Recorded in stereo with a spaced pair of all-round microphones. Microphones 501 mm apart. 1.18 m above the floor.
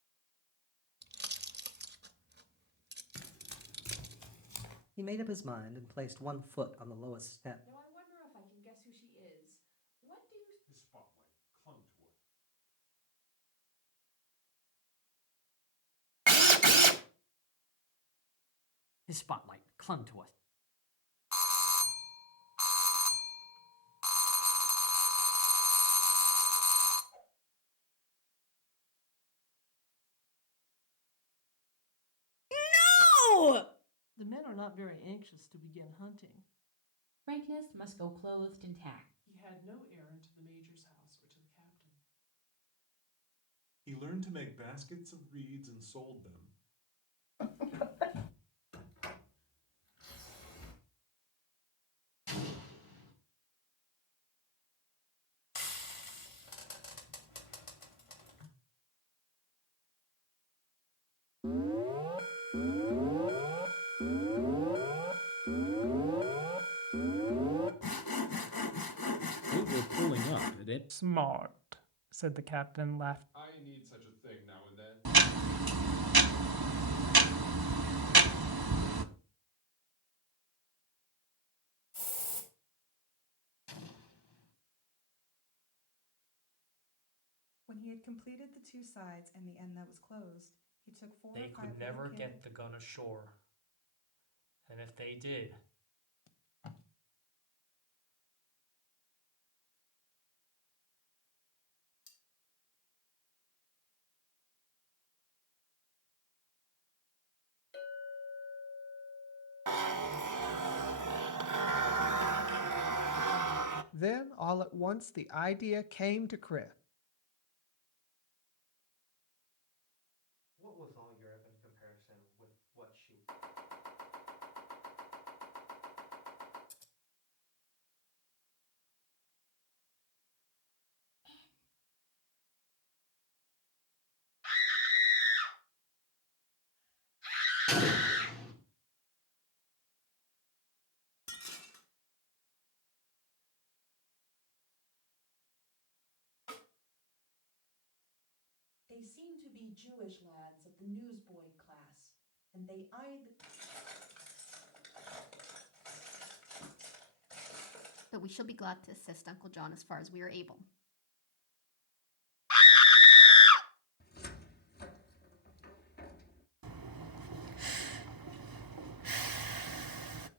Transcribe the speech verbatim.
He made up his mind and placed one foot on the lowest step. Now I wonder if I can guess who she is. What do you... The spotlight clung to us. His spotlight clung to us. No! The men are not very anxious to begin hunting. Frankness must go clothed in tact. He had no errand to the major's house or to the captain. He learned to make baskets of reeds and sold them. It. Smart, said the captain, laughing. I need such a thing now and then. When he had completed the two sides and the end that was closed, he took four they or five... They could never get the gun ashore. And if they did... Then, all at once, the idea came to Chris. What was all Europe in comparison with what she... They seemed to be Jewish lads of the newsboy class, and they eyed the... But we shall be glad to assist Uncle John as far as we are able.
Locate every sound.
1.0 s a pop: 20° right (ahead or behind), 0.7 m
3.1 s running footsteps: 25° left (ahead or behind), 1.2 m; by 4.8 s 35° left (ahead or behind), 1.9 m
5.0 s a man speaking: 5° right (ahead or behind), 1.2 m
7.7 s a woman speaking: 20° left (ahead or behind), 6 m
10.7 s a man speaking: 70° left (ahead or behind), 7 m
16.3 s a drill: 60° right (ahead or behind), 1.1 m
19.1 s a man speaking: 45° left (ahead or behind), 0.7 m
21.3 s a doorbell: 35° left (ahead or behind), 0.8 m
27.1 s a whoosh: 65° left (ahead or behind), 7.5 m
32.5 s a shout: 15° left (ahead or behind), 0.5 m
34.2 s a woman speaking: 40° left (ahead or behind), 1.0 m
37.3 s a woman speaking: 60° right (ahead or behind), 0.9 m
39.3 s a woman speaking: 80° left, 4 m
43.9 s a man speaking: 10° right (ahead or behind), 3 m
47.4 s laughter: 60° left (ahead or behind), 0.6 m
48.7 s a sliding door: 80° left, 5 m
52.3 s an explosion: 45° left (ahead or behind), 4.5 m
55.5 s frying: 80° left, 1.8 m
61.4 s an alarm: 10° right (ahead or behind), 1.3 m
67.8 s sawing: 45° left (ahead or behind), 0.8 m
69.5 s a man speaking: 25° left (ahead or behind), 0.6 m
70.9 s a woman speaking: 65° right (ahead or behind), 0.6 m
73.3 s a man speaking: 70° left (ahead or behind), 4 m
75.0 s ticking: 45° right (ahead or behind), 0.8 m
81.9 s a hiss: 70° left (ahead or behind), 3 m
83.7 s an explosion: 50° left (ahead or behind), 1.0 m
87.7 s a woman speaking: 65° left (ahead or behind), 1.7 m
91.3 s a man speaking: 60° right (ahead or behind), 1.2 m
96.3 s tape being pulled: 75° left (ahead or behind), 1.1 m
102.1 s cutlery clinking: 75° left (ahead or behind), 2.0 m
107.7 s a clink: 20° left (ahead or behind), 3 m
109.7 s a zipper: 40° right (ahead or behind), 0.6 m
113.9 s a woman speaking: 65° left (ahead or behind), 0.5 m
120.6 s a man speaking: 50° left (ahead or behind), 6 m
123.3 s chopping: 45° left (ahead or behind), 4 m
126.7 s scissors: 55° left (ahead or behind), 1.0 m
131.2 s whispering: 60° left (ahead or behind), 2 m
134.4 s a scream: 60° left (ahead or behind), 7 m
137.7 s an explosion: centre (ahead or behind), 3 m
141.3 s dishes clattering: 30° left (ahead or behind), 1.5 m
146.5 s a snare drum: 50° left (ahead or behind), 6.5 m
148.9 s a woman speaking: 65° left (ahead or behind), 7.5 m
153.4 s keys jangling: centre (ahead or behind), 4 m
158.1 s a woman speaking: 50° left (ahead or behind), 0.7 m
162.5 s a scream: 35° left (ahead or behind), 0.6 m
164.0 s a cupboard door: 20° left (ahead or behind), 0.7 m
166.6 s breathing: 45° right (ahead or behind), 0.6 m